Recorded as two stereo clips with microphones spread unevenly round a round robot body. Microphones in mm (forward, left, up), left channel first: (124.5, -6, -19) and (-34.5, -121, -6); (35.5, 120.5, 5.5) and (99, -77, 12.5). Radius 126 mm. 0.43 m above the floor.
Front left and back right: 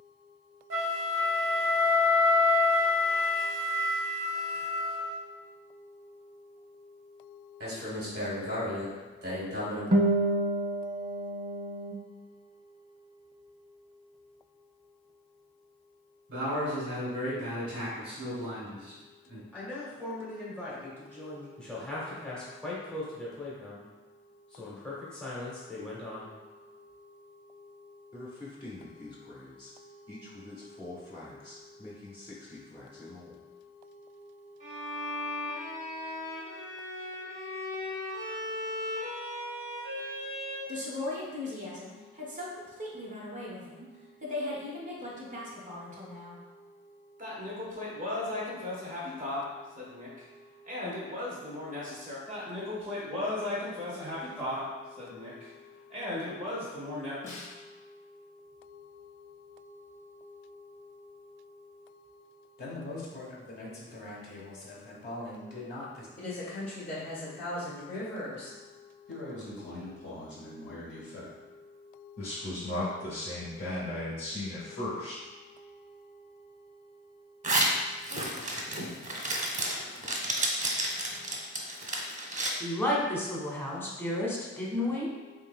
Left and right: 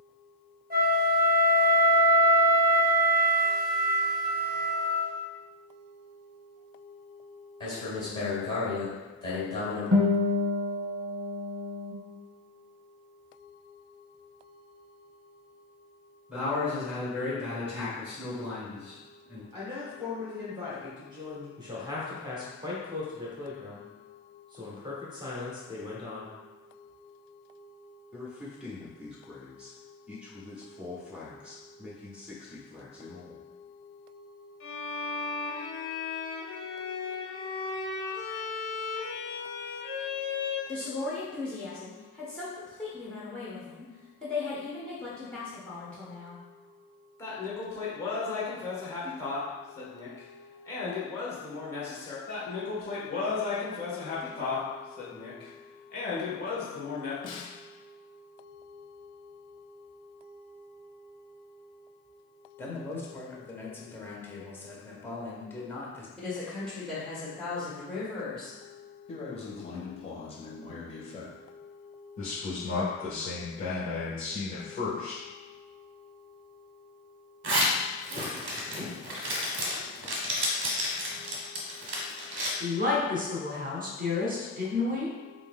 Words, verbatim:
As for Miss Berengaria, dahil Bowers has had a very bad attack of snow blindness. And I now formally invite you to join me. We shall have to pass quite close to their playground. So in perfect silence, they went on. There are fifteen of these graves, each with its four flags, making sixty flags in all. The sorority enthusiasm had so completely run away with them that they had even neglected basketball until now. That nickel plate was, I confess, a happy thought, said Nick. And it was the more necessary. That nickel plate was, I confess, a happy thought, said Nick. And it was the more necessary. Then the most part of the Knights of the Round Table said that Balin did not. It is a country that has a thousand rivers. Here I was inclined to pause and admire the effect. This was not the same band I had seen at first. We liked this little house, dearest, didn't we?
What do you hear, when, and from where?
0.7 s a flute: 125° right, 0.5 m
7.6 s a man speaking: 175° left, 1.8 m
9.9 s a guitar: 100° right, 0.6 m
16.3 s a man speaking: 155° right, 1.7 m
19.5 s a woman speaking: 30° right, 1.2 m
21.6 s a man speaking: 35° right, 1.1 m
28.1 s a man speaking: 10° left, 0.9 m
34.6 s a violin: 150° left, 1.0 m
40.7 s a woman speaking: 170° right, 0.8 m
47.2 s a man speaking: 175° left, 0.9 m
52.3 s a man speaking: 130° left, 1.4 m
57.2 s a snare drum: 85° left, 1.1 m
62.6 s a man speaking: 30° left, 1.2 m
66.2 s a woman speaking: 25° left, 1.8 m
69.1 s a man speaking: 55° left, 1.5 m
72.2 s a man speaking: 75° left, 1.2 m
77.4 s a zipper: 95° right, 0.8 m
82.6 s a woman speaking: 35° right, 1.1 m